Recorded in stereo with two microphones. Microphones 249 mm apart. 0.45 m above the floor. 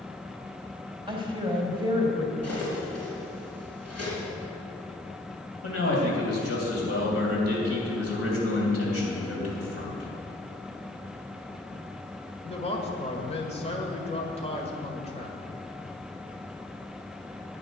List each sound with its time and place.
1.1 s a woman speaking: 20° right (ahead or behind), 2 m
2.4 s cutlery clinking: 85° left, 3.5 m
5.6 s a man speaking: 65° left (ahead or behind), 3 m
12.4 s a man speaking: 25° left (ahead or behind), 1.6 m